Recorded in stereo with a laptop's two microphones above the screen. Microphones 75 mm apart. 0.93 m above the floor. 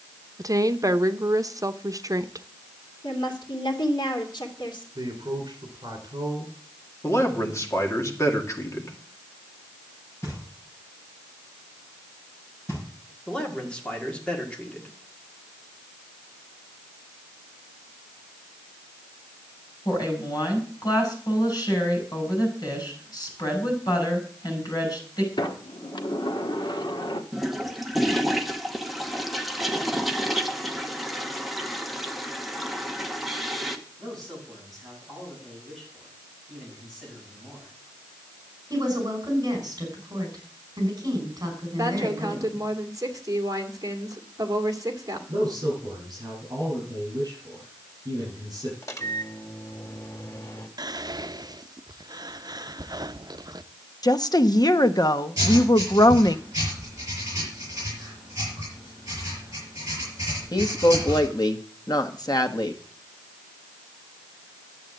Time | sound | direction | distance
0.4 | a woman speaking | 45° right (ahead or behind) | 0.8 m
3.0 | a woman speaking | 70° left (ahead or behind) | 2.5 m
5.0 | a man speaking | 60° right (ahead or behind) | 3.5 m
7.0 | a man speaking | 40° left (ahead or behind) | 2 m
10.2 | knocking | 35° left (ahead or behind) | 6 m
13.3 | a man speaking | 15° left (ahead or behind) | 2 m
19.9 | a woman speaking | 55° left (ahead or behind) | 5.5 m
25.4 | a sliding door | 70° left (ahead or behind) | 1.2 m
27.3 | a toilet flushing | centre (ahead or behind) | 1.0 m
34.0 | a man speaking | 5° left (ahead or behind) | 7.5 m
38.7 | a woman speaking | 55° right (ahead or behind) | 5 m
41.8 | a woman speaking | 45° right (ahead or behind) | 2 m
45.3 | a man speaking | 55° right (ahead or behind) | 7.5 m
48.8 | a microwave | 40° left (ahead or behind) | 1.8 m
50.8 | whispering | 55° right (ahead or behind) | 0.5 m
54.0 | a woman speaking | 55° left (ahead or behind) | 0.8 m
55.4 | writing | 40° right (ahead or behind) | 7 m
60.5 | a woman speaking | 55° left (ahead or behind) | 1.4 m